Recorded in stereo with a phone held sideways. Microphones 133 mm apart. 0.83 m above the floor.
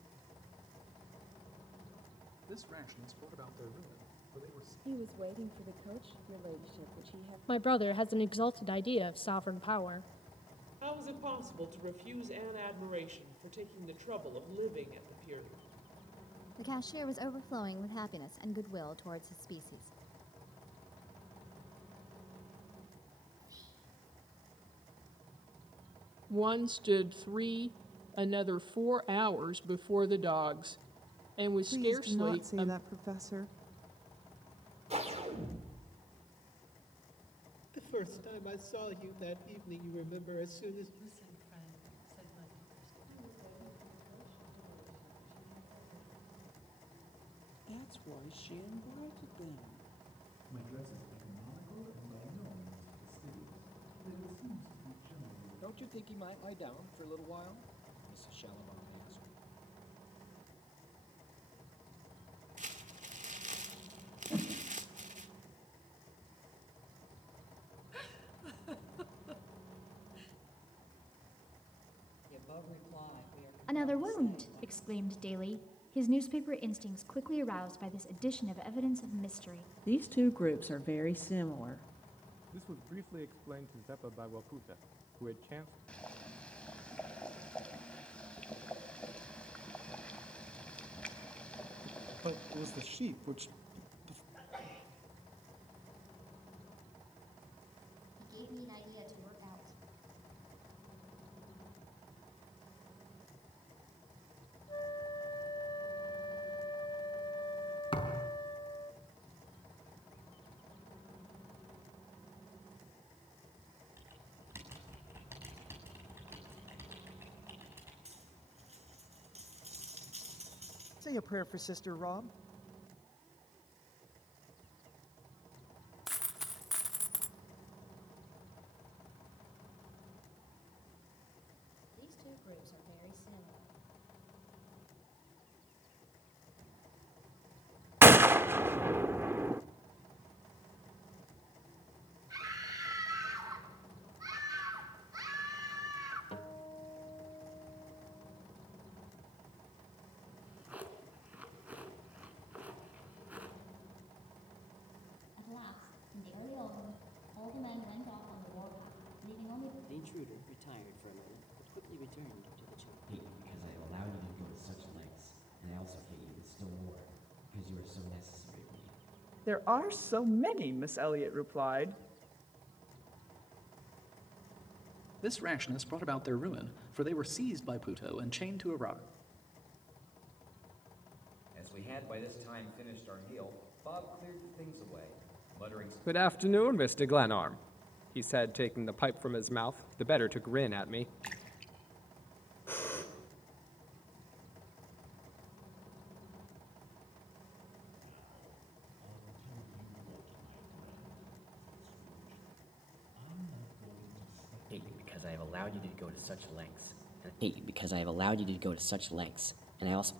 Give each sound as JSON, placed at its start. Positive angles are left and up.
{"t": 2.5, "sound": "a man speaking", "side_deg": -25, "distance_m": 1.6}
{"t": 4.8, "sound": "a woman speaking", "side_deg": -45, "distance_m": 1.1}
{"t": 7.5, "sound": "a woman speaking", "side_deg": 45, "distance_m": 0.6}
{"t": 10.8, "sound": "a woman speaking", "side_deg": -65, "distance_m": 2.5}
{"t": 16.6, "sound": "a woman speaking", "side_deg": 30, "distance_m": 0.7}
{"t": 23.4, "sound": "whispering", "side_deg": -25, "distance_m": 6.0}
{"t": 26.3, "sound": "a woman speaking", "side_deg": -35, "distance_m": 0.7}
{"t": 31.7, "sound": "a woman speaking", "side_deg": -25, "distance_m": 0.6}
{"t": 34.9, "sound": "a whoosh", "side_deg": -55, "distance_m": 3.0}
{"t": 37.7, "sound": "a man speaking", "side_deg": 80, "distance_m": 2.0}
{"t": 41.0, "sound": "a woman speaking", "side_deg": -5, "distance_m": 6.0}
{"t": 43.1, "sound": "a woman speaking", "side_deg": -70, "distance_m": 5.0}
{"t": 47.7, "sound": "a woman speaking", "side_deg": 45, "distance_m": 1.5}
{"t": 50.5, "sound": "a man speaking", "side_deg": -20, "distance_m": 9.5}
{"t": 55.6, "sound": "a man speaking", "side_deg": 45, "distance_m": 1.7}
{"t": 62.6, "sound": "crumpling", "side_deg": -75, "distance_m": 2.0}
{"t": 64.3, "sound": "a whoosh", "side_deg": -15, "distance_m": 3.5}
{"t": 67.9, "sound": "a giggle", "side_deg": 0, "distance_m": 2.0}
{"t": 72.3, "sound": "a woman speaking", "side_deg": 65, "distance_m": 4.0}
{"t": 73.7, "sound": "a woman speaking", "side_deg": 5, "distance_m": 1.3}
{"t": 79.9, "sound": "a woman speaking", "side_deg": 15, "distance_m": 0.9}
{"t": 82.5, "sound": "a man speaking", "side_deg": -15, "distance_m": 0.8}
{"t": 85.9, "sound": "boiling", "side_deg": 10, "distance_m": 3.5}
{"t": 91.8, "sound": "a man speaking", "side_deg": -50, "distance_m": 1.4}
{"t": 94.3, "sound": "a sneeze", "side_deg": 5, "distance_m": 5.5}
{"t": 98.2, "sound": "a woman speaking", "side_deg": -30, "distance_m": 6.5}
{"t": 104.7, "sound": "a flute", "side_deg": 35, "distance_m": 0.5}
{"t": 107.9, "sound": "a thud", "side_deg": 40, "distance_m": 4.5}
{"t": 114.0, "sound": "typing on a keyboard", "side_deg": -20, "distance_m": 7.0}
{"t": 118.0, "sound": "cutlery clinking", "side_deg": -55, "distance_m": 6.5}
{"t": 121.0, "sound": "a man speaking", "side_deg": 30, "distance_m": 0.5}
{"t": 126.1, "sound": "a dropped coin", "side_deg": 0, "distance_m": 0.7}
{"t": 132.0, "sound": "a woman speaking", "side_deg": 30, "distance_m": 3.5}
{"t": 138.0, "sound": "a gunshot", "side_deg": -15, "distance_m": 0.7}
{"t": 142.3, "sound": "a scream", "side_deg": -25, "distance_m": 6.5}
{"t": 146.3, "sound": "a guitar", "side_deg": 45, "distance_m": 2.5}
{"t": 150.3, "sound": "a drawer", "side_deg": -10, "distance_m": 3.0}
{"t": 155.4, "sound": "a woman speaking", "side_deg": 45, "distance_m": 7.0}
{"t": 159.9, "sound": "a man speaking", "side_deg": 60, "distance_m": 2.0}
{"t": 163.1, "sound": "a man speaking", "side_deg": -60, "distance_m": 7.0}
{"t": 169.5, "sound": "a woman speaking", "side_deg": -15, "distance_m": 1.1}
{"t": 175.2, "sound": "a man speaking", "side_deg": 0, "distance_m": 1.5}
{"t": 181.5, "sound": "a man speaking", "side_deg": 15, "distance_m": 5.0}
{"t": 186.1, "sound": "a man speaking", "side_deg": 15, "distance_m": 0.6}
{"t": 191.2, "sound": "a splash", "side_deg": 10, "distance_m": 3.0}
{"t": 192.7, "sound": "breathing", "side_deg": 15, "distance_m": 3.5}
{"t": 198.0, "sound": "a man speaking", "side_deg": -60, "distance_m": 5.0}
{"t": 204.7, "sound": "a man speaking", "side_deg": -15, "distance_m": 4.0}
{"t": 207.4, "sound": "a man speaking", "side_deg": -45, "distance_m": 1.0}